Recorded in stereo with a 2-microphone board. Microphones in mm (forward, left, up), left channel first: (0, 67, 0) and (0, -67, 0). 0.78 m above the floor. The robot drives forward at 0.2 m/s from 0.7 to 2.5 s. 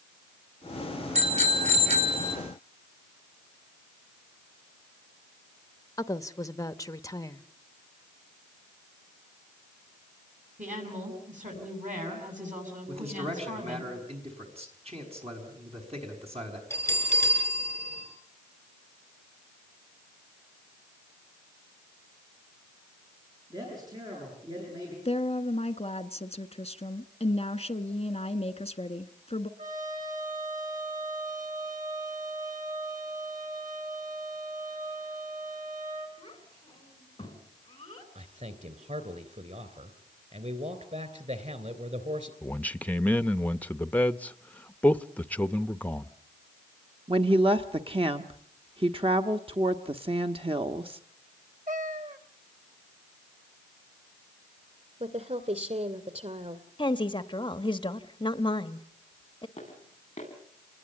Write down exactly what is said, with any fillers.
Athos was about to retire. The animal is certainly rare, as is also With its Queen Anne's direction a Charming. matter of indifference, chance led him into the thicket at the side of that. That is terrible, yet it may be. Thereof am I glad, said Sir Tristram, and now shall ye and I make us ready, for bo- I thanked him heartily for the offer, and we walked back to the hamlet where the horse... When she came in and went to the beds, both the children were gone. When he left the camp, he traveled toward the sand hills. With the healthy shame of a child. Pansy's, after all, his daughter, not mine. It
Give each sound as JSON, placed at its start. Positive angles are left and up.
{"t": 1.1, "sound": "a bicycle bell", "side_deg": -60, "distance_m": 3.0}
{"t": 6.0, "sound": "a woman speaking", "side_deg": 25, "distance_m": 0.8}
{"t": 10.6, "sound": "a woman speaking", "side_deg": -70, "distance_m": 7.0}
{"t": 12.9, "sound": "a man speaking", "side_deg": -50, "distance_m": 6.0}
{"t": 16.7, "sound": "a bell", "side_deg": 20, "distance_m": 8.0}
{"t": 23.5, "sound": "a man speaking", "side_deg": -30, "distance_m": 9.0}
{"t": 25.1, "sound": "a woman speaking", "side_deg": 45, "distance_m": 1.4}
{"t": 29.6, "sound": "a trumpet", "side_deg": -90, "distance_m": 5.0}
{"t": 36.2, "sound": "a child speaking", "side_deg": 30, "distance_m": 5.0}
{"t": 38.1, "sound": "a man speaking", "side_deg": -60, "distance_m": 3.0}
{"t": 42.4, "sound": "a man speaking", "side_deg": 10, "distance_m": 0.7}
{"t": 47.1, "sound": "a woman speaking", "side_deg": -45, "distance_m": 0.9}
{"t": 51.7, "sound": "a cat meowing", "side_deg": -85, "distance_m": 1.9}
{"t": 55.0, "sound": "a woman speaking", "side_deg": -55, "distance_m": 2.5}
{"t": 56.8, "sound": "a woman speaking", "side_deg": 35, "distance_m": 1.0}
{"t": 59.6, "sound": "footsteps", "side_deg": 45, "distance_m": 8.5}